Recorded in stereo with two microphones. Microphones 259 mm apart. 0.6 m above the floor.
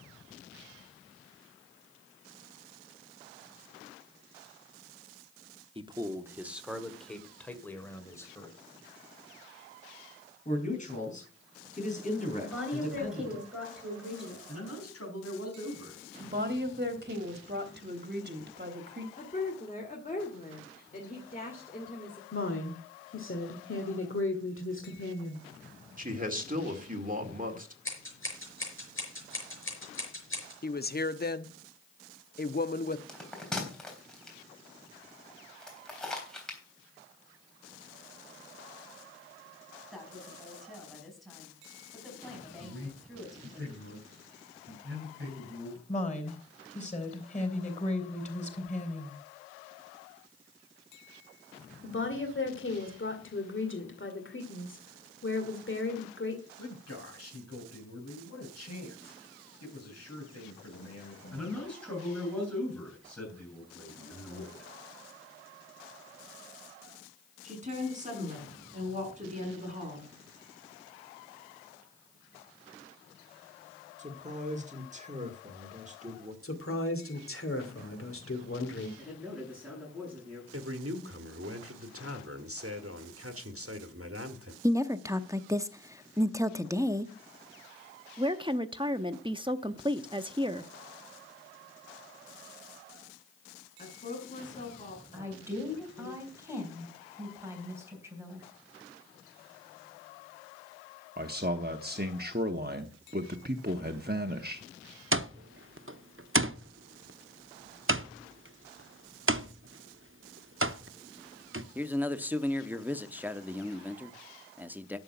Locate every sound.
5.8 s a man speaking: 20° right (ahead or behind), 1.0 m; by 8.6 s 10° left (ahead or behind), 3 m
10.4 s a man speaking: 30° left (ahead or behind), 4.5 m
12.4 s a woman speaking: 5° right (ahead or behind), 8.5 m
14.5 s a man speaking: 65° left (ahead or behind), 5 m
16.2 s a woman speaking: 40° right (ahead or behind), 1.3 m
19.2 s a woman speaking: 30° left (ahead or behind), 2 m
22.3 s a woman speaking: 55° left (ahead or behind), 1.6 m
26.0 s a man speaking: 30° right (ahead or behind), 2 m
27.9 s scissors: 50° left (ahead or behind), 5.5 m
30.6 s a woman speaking: 40° left (ahead or behind), 0.6 m
33.1 s a bell: centre (ahead or behind), 3.5 m
39.9 s a woman speaking: centre (ahead or behind), 5.5 m
42.6 s a man speaking: 45° right (ahead or behind), 5.5 m
45.9 s a woman speaking: 25° left (ahead or behind), 3 m
51.8 s a woman speaking: 50° left (ahead or behind), 2.0 m
56.6 s a man speaking: 70° left (ahead or behind), 3.5 m
61.3 s a man speaking: centre (ahead or behind), 8 m
67.4 s a woman speaking: 25° right (ahead or behind), 6.5 m
74.0 s a man speaking: 25° right (ahead or behind), 1.8 m
76.4 s a man speaking: 55° left (ahead or behind), 2.5 m
79.0 s a man speaking: 5° right (ahead or behind), 8.5 m
80.5 s a man speaking: 60° right (ahead or behind), 1.4 m
84.6 s a woman speaking: 10° right (ahead or behind), 0.7 m
88.2 s a woman speaking: 20° right (ahead or behind), 0.6 m
93.8 s a woman speaking: 30° left (ahead or behind), 5 m
95.1 s a woman speaking: 10° right (ahead or behind), 3.5 m
101.2 s a man speaking: 40° right (ahead or behind), 0.9 m
105.1 s an alarm clock: 50° right (ahead or behind), 0.7 m
111.8 s a man speaking: 5° right (ahead or behind), 0.7 m